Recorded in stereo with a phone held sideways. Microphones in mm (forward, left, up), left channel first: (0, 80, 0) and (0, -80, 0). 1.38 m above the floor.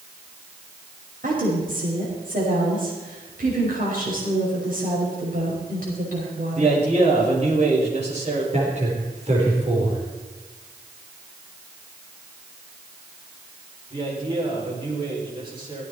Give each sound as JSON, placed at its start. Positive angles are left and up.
{"t": 1.2, "sound": "a woman speaking", "side_deg": -60, "distance_m": 5.5}
{"t": 6.5, "sound": "a man speaking", "side_deg": -40, "distance_m": 6.0}
{"t": 8.5, "sound": "a man speaking", "side_deg": -45, "distance_m": 3.5}
{"t": 13.9, "sound": "a man speaking", "side_deg": -30, "distance_m": 6.0}